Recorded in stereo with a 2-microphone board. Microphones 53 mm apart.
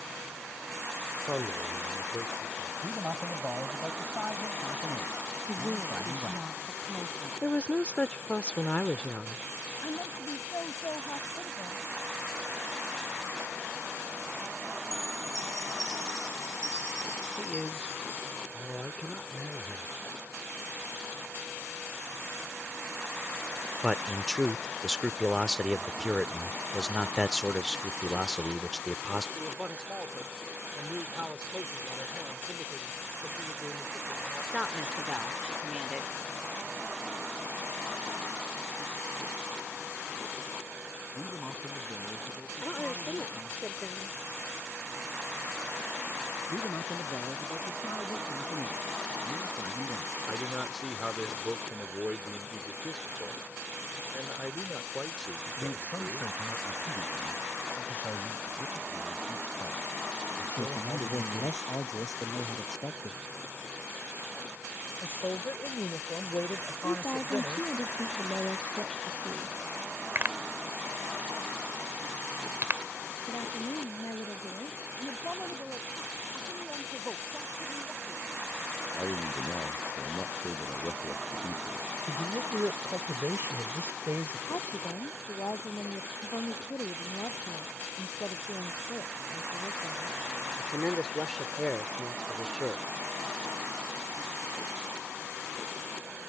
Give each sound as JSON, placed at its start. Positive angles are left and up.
{"t": 1.2, "sound": "a man speaking", "side_deg": -20}
{"t": 2.8, "sound": "a man speaking", "side_deg": -25}
{"t": 5.5, "sound": "a woman speaking", "side_deg": -20}
{"t": 7.4, "sound": "a woman speaking", "side_deg": 25}
{"t": 9.8, "sound": "a woman speaking", "side_deg": 70}
{"t": 14.9, "sound": "a chime", "side_deg": -70}
{"t": 17.4, "sound": "a man speaking", "side_deg": 20}
{"t": 23.8, "sound": "a man speaking", "side_deg": -10}
{"t": 29.4, "sound": "a man speaking", "side_deg": -20}
{"t": 34.5, "sound": "a woman speaking", "side_deg": -15}
{"t": 41.1, "sound": "a man speaking", "side_deg": 15}
{"t": 42.6, "sound": "a woman speaking", "side_deg": 30}
{"t": 46.5, "sound": "a man speaking", "side_deg": 75}
{"t": 50.3, "sound": "a man speaking", "side_deg": -5}
{"t": 55.6, "sound": "a man speaking", "side_deg": 45}
{"t": 60.6, "sound": "a man speaking", "side_deg": 75}
{"t": 65.0, "sound": "a woman speaking", "side_deg": 50}
{"t": 66.8, "sound": "a woman speaking", "side_deg": 25}
{"t": 70.2, "sound": "a pop", "side_deg": -40}
{"t": 73.3, "sound": "a woman speaking", "side_deg": 75}
{"t": 75.0, "sound": "a woman speaking", "side_deg": 10}
{"t": 78.9, "sound": "a man speaking", "side_deg": 15}
{"t": 82.1, "sound": "a man speaking", "side_deg": -50}
{"t": 84.5, "sound": "a woman speaking", "side_deg": 55}
{"t": 90.6, "sound": "a man speaking", "side_deg": 15}